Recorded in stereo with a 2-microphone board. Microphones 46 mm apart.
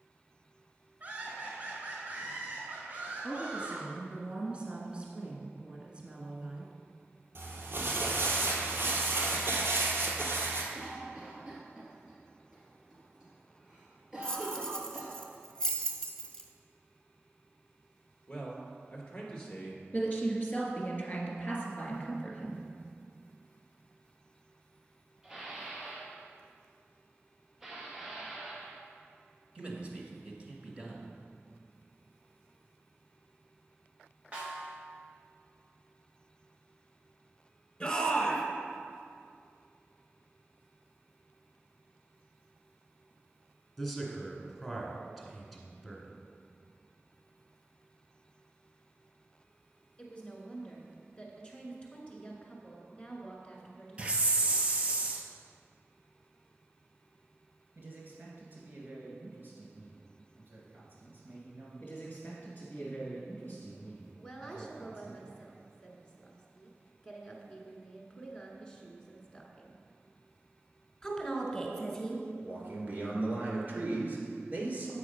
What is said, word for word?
Over the sun, the warm sun of spring poured its mellow light. Well, I've tried to say... But that she herself began trying to pacify and comfort him. Humanly speaking, it can't be done. This occurred prior to eighteen thirty. It was no wonder that a train of twenty young couple now walked after her to death. It is expected to be a very interesting meeting, observed Constance, making known. It is expected to be a very interesting meeting. Well, I shall go by myself, said Veslovsky, getting up eagerly and putting on his shoes and stocking. Hump an old gate, says he. Walking beyond the line of trees, they saw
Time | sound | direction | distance
1.0 | laughter | 35° right (ahead or behind) | 1.5 m
3.2 | a woman speaking | 25° right (ahead or behind) | 1.2 m
7.3 | crumpling | 50° right (ahead or behind) | 1.4 m
10.7 | a cough | 10° right (ahead or behind) | 3 m
14.2 | keys jangling | 15° left (ahead or behind) | 1.1 m
18.3 | a man speaking | 25° left (ahead or behind) | 1.8 m
19.9 | a woman speaking | 35° left (ahead or behind) | 2.5 m
25.2 | dishes clattering | 10° right (ahead or behind) | 2 m
29.6 | a man speaking | 20° right (ahead or behind) | 1.6 m
34.3 | a snare drum | 20° right (ahead or behind) | 2.5 m
37.8 | a shout | 25° left (ahead or behind) | 1.4 m
43.8 | a man speaking | centre (ahead or behind) | 1.3 m
50.0 | a woman speaking | 25° left (ahead or behind) | 1.3 m
54.0 | a hiss | 25° right (ahead or behind) | 0.9 m
57.8 | a man speaking | 40° right (ahead or behind) | 1.9 m
61.8 | a man speaking | 35° left (ahead or behind) | 1.4 m
64.2 | a woman speaking | 20° left (ahead or behind) | 1.2 m
71.0 | a woman speaking | 15° left (ahead or behind) | 1.4 m
72.4 | a man speaking | 30° right (ahead or behind) | 2 m